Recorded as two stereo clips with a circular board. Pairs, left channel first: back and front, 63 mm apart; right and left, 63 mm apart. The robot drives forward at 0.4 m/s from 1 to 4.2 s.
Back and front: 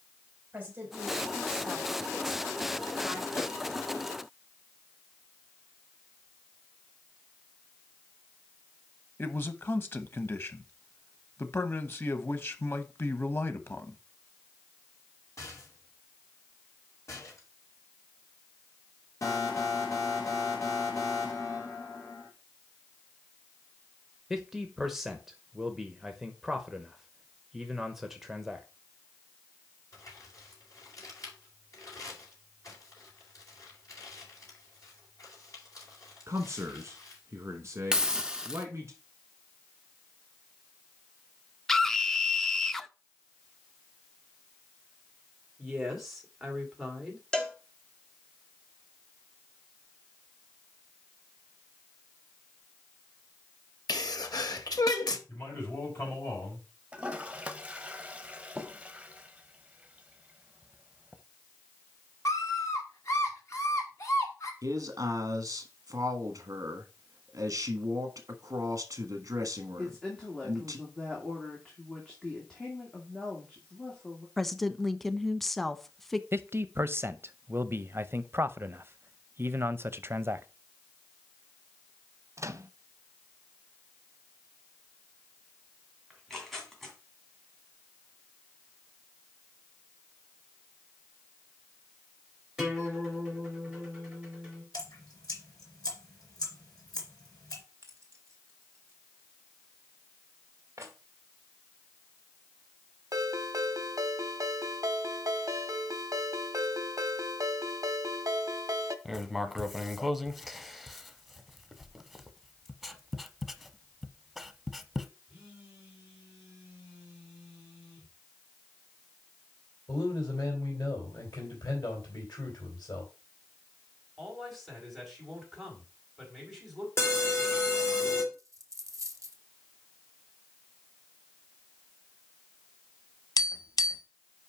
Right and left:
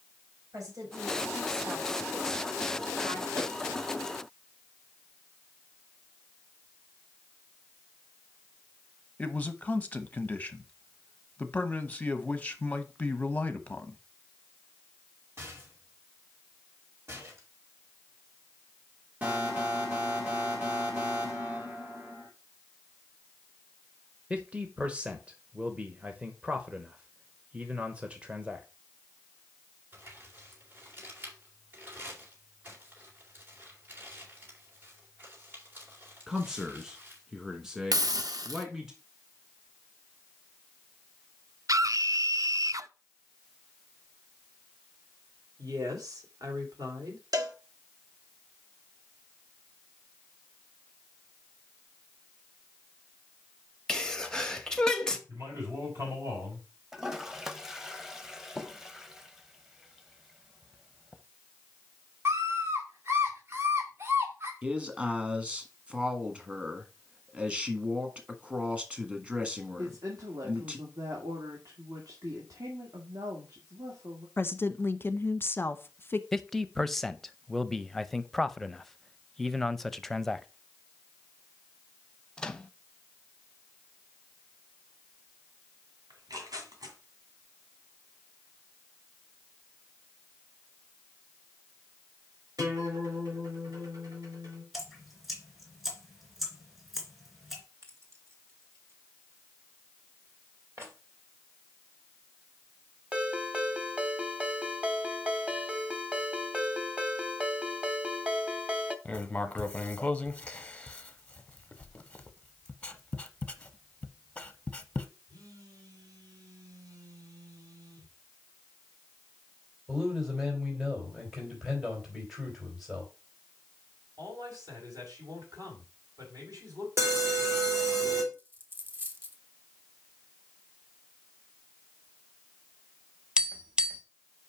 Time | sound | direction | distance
0.5 | a woman speaking | 65° left | 4.5 m
3.3 | a whoosh | 135° left | 1.4 m
9.2 | a man speaking | 145° right | 0.9 m
15.4 | a rattle | 140° left | 4.5 m
19.2 | an alarm | 150° left | 3.5 m
24.3 | a man speaking | 80° left | 0.9 m
29.9 | crumpling | 145° left | 4.5 m
36.3 | a man speaking | 15° left | 1.3 m
37.9 | a hiss | 80° left | 0.7 m
41.7 | a scream | 100° left | 0.6 m
45.6 | a woman speaking | 85° left | 2.5 m
47.3 | a cowbell | 105° left | 1.1 m
53.9 | a sneeze | 170° right | 1.2 m
55.3 | a man speaking | 130° left | 4.5 m
56.9 | a toilet flushing | 25° left | 0.9 m
62.2 | a scream | 140° left | 2 m
64.6 | a man speaking | 20° left | 1.4 m
69.8 | a woman speaking | 100° left | 1.8 m
74.4 | a woman speaking | 95° right | 0.6 m
76.3 | a man speaking | 5° right | 0.5 m
82.4 | a microwave | 15° right | 0.5 m
86.1 | tearing paper | 95° left | 2.5 m
92.6 | a guitar | 85° left | 4 m
94.7 | dripping | straight behind | 2.5 m
97.8 | keys jangling | 45° left | 2.0 m
103.1 | a ringtone | 20° left | 0.8 m
109.0 | writing | 90° right | 0.7 m
115.3 | a phone buzzing | 75° left | 3 m
119.9 | a man speaking | 170° left | 3.5 m
124.2 | a man speaking | 95° left | 4.5 m
127.0 | an alarm | 135° left | 3.5 m
128.3 | a dropped coin | 35° left | 1.1 m
133.4 | tapping | 165° left | 1.1 m